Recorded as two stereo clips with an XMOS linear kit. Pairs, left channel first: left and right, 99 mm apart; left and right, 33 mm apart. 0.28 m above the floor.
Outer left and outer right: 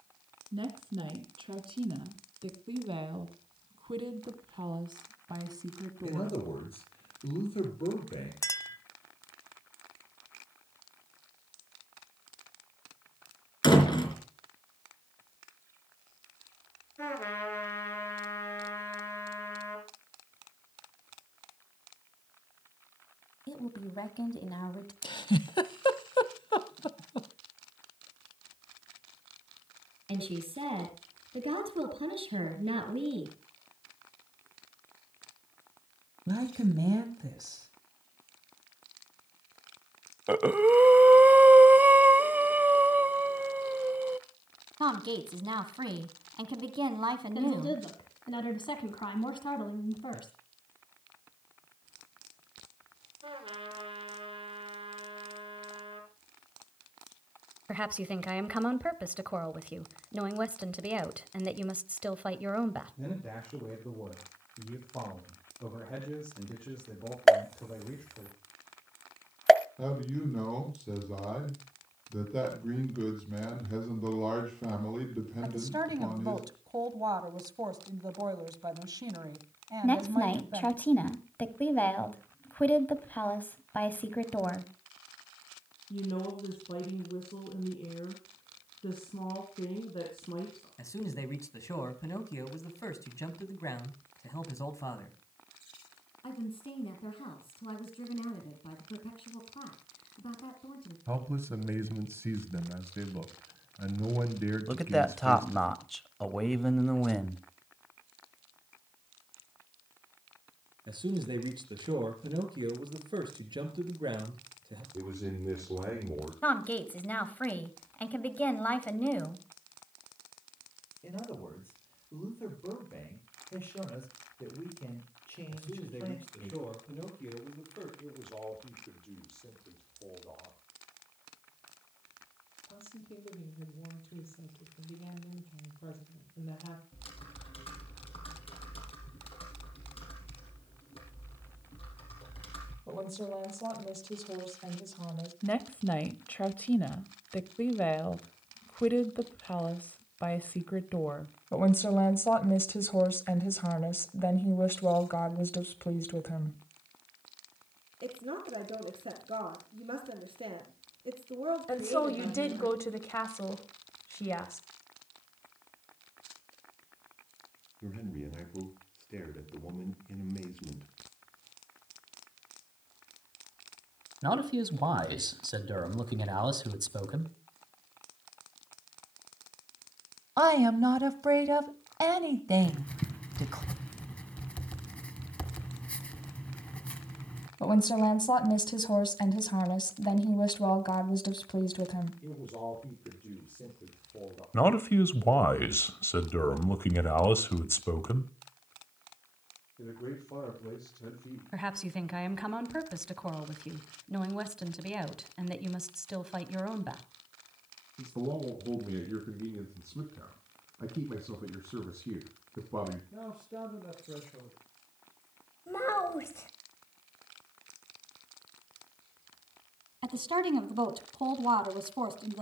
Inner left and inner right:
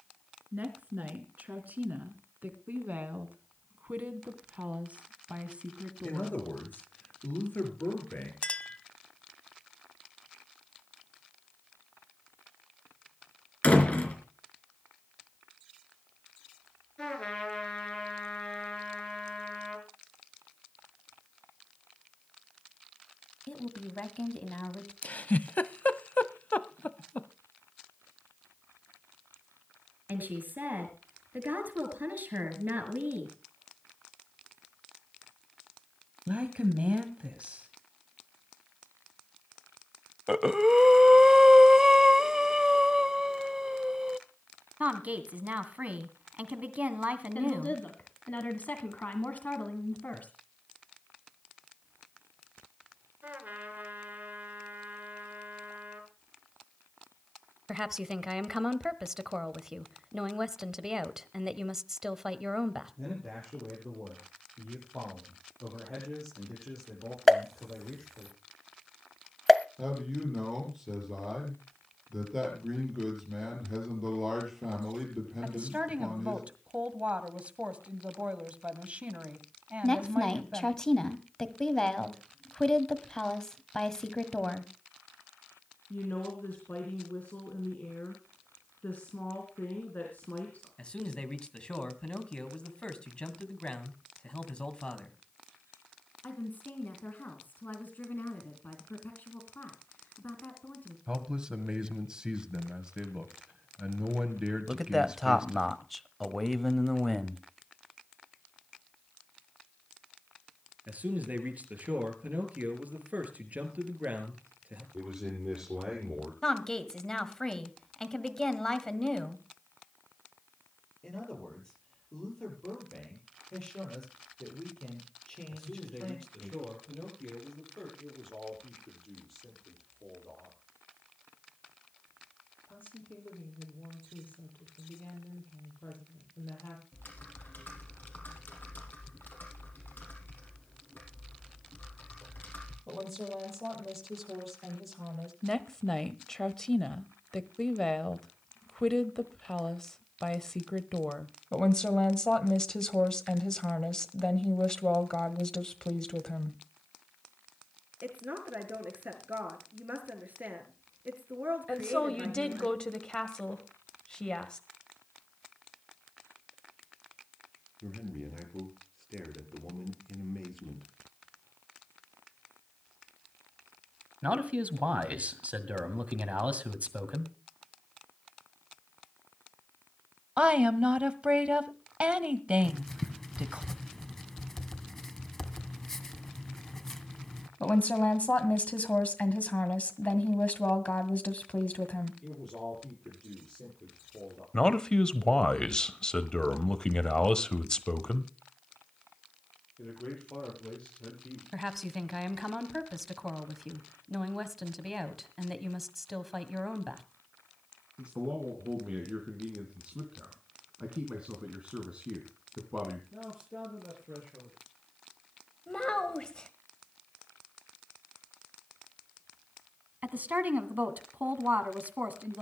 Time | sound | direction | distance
0.5 | a woman speaking | 60° right (ahead or behind) | 3.5 m
6.0 | a man speaking | 75° left (ahead or behind) | 6 m
8.4 | a clink | 35° left (ahead or behind) | 1.2 m
13.6 | a door slam | 50° left (ahead or behind) | 3.5 m
17.0 | a trumpet | 25° left (ahead or behind) | 5 m
23.5 | a woman speaking | 45° left (ahead or behind) | 1.7 m
25.0 | a giggle | 55° left (ahead or behind) | 0.6 m
30.1 | a woman speaking | 75° right (ahead or behind) | 5 m
36.3 | a woman speaking | 40° right (ahead or behind) | 1.6 m
40.3 | breathing | 20° right (ahead or behind) | 0.5 m
44.8 | a woman speaking | 50° right (ahead or behind) | 1.9 m
47.4 | a woman speaking | 55° left (ahead or behind) | 2 m
53.2 | a trumpet | 65° right (ahead or behind) | 3.5 m
57.7 | a woman speaking | 15° right (ahead or behind) | 1.0 m
63.0 | a man speaking | 5° left (ahead or behind) | 7.5 m
67.3 | a pop | 5° left (ahead or behind) | 0.8 m
69.8 | a man speaking | 10° right (ahead or behind) | 7 m
75.4 | a woman speaking | 40° right (ahead or behind) | 1.7 m
79.8 | a woman speaking | 20° left (ahead or behind) | 1.6 m
85.9 | a woman speaking | 60° left (ahead or behind) | 3.5 m
90.8 | a man speaking | 35° left (ahead or behind) | 2 m
96.2 | a woman speaking | 65° left (ahead or behind) | 3.5 m
101.1 | a man speaking | 25° right (ahead or behind) | 1.8 m
104.7 | a man speaking | centre (ahead or behind) | 1.1 m
110.9 | a man speaking | 50° right (ahead or behind) | 4.5 m
114.9 | a man speaking | 25° right (ahead or behind) | 8 m
116.4 | a woman speaking | 20° left (ahead or behind) | 1.8 m
121.0 | a man speaking | 25° left (ahead or behind) | 7.5 m
125.5 | a man speaking | 20° left (ahead or behind) | 8.5 m
128.0 | a man speaking | 5° left (ahead or behind) | 7.5 m
132.7 | a woman speaking | 80° left | 7.5 m
136.9 | typing on a keyboard | 80° left | 5 m
142.9 | a woman speaking | centre (ahead or behind) | 10 m
145.4 | a woman speaking | 15° left (ahead or behind) | 1.0 m
151.5 | a woman speaking | 25° left (ahead or behind) | 1.7 m
158.0 | a woman speaking | 65° right (ahead or behind) | 5 m
161.7 | a woman speaking | 30° left (ahead or behind) | 1.6 m
167.8 | a man speaking | 10° left (ahead or behind) | 5.5 m
174.2 | a man speaking | 45° right (ahead or behind) | 1.9 m
180.4 | a woman speaking | 35° right (ahead or behind) | 1.1 m
182.6 | writing | 15° left (ahead or behind) | 1.7 m
187.6 | a woman speaking | 50° left (ahead or behind) | 2.0 m
192.2 | a man speaking | 15° left (ahead or behind) | 6.5 m
194.5 | a man speaking | 25° left (ahead or behind) | 1.1 m
199.8 | a man speaking | 40° left (ahead or behind) | 7.5 m
201.5 | a woman speaking | 5° right (ahead or behind) | 1.6 m
208.0 | a man speaking | 30° right (ahead or behind) | 3 m
213.1 | a man speaking | 10° right (ahead or behind) | 4.5 m
215.7 | a child speaking | 30° left (ahead or behind) | 1.0 m
220.0 | a woman speaking | 60° right (ahead or behind) | 1.9 m